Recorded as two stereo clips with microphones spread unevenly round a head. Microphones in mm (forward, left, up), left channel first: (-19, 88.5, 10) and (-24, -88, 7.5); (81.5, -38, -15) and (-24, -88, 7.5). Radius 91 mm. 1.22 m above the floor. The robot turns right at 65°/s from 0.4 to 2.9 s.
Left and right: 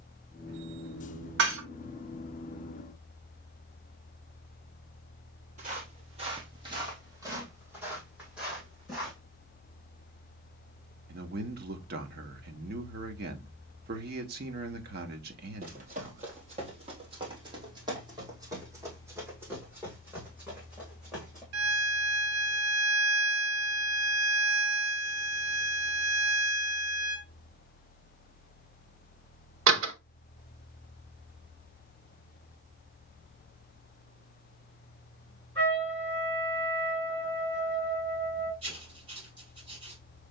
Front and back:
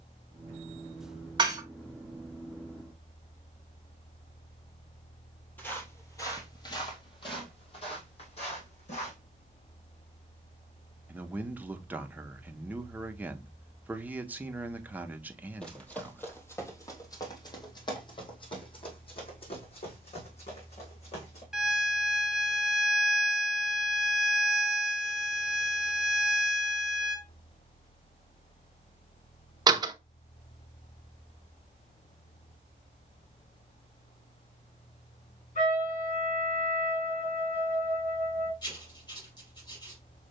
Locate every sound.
1.4 s dishes clattering: 110° right, 1.4 m; by 1.6 s 95° right, 1.4 m
5.6 s footsteps: 55° right, 1.8 m; by 9.2 s straight ahead, 3 m
11.1 s a man speaking: 75° right, 0.9 m
15.6 s running footsteps: 65° right, 1.7 m; by 21.4 s 5° right, 3.5 m
21.5 s a violin: 80° right, 1.2 m
29.7 s a door slam: 100° right, 1.0 m
35.5 s a trumpet: 10° left, 3.5 m
38.6 s writing: 25° right, 3.5 m